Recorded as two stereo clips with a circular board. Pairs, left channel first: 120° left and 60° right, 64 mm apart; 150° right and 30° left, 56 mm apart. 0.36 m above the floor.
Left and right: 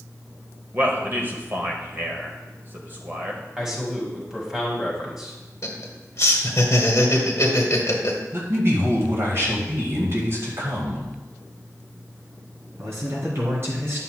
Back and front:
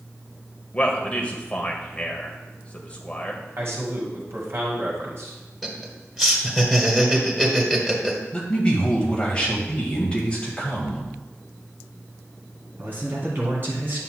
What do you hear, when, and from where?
0.7 s a man speaking: 95° right, 1.4 m
3.6 s a man speaking: 20° left, 2.5 m
5.6 s laughter: 100° left, 1.4 m
8.3 s a man speaking: 85° right, 2 m
12.8 s a man speaking: 15° right, 2.5 m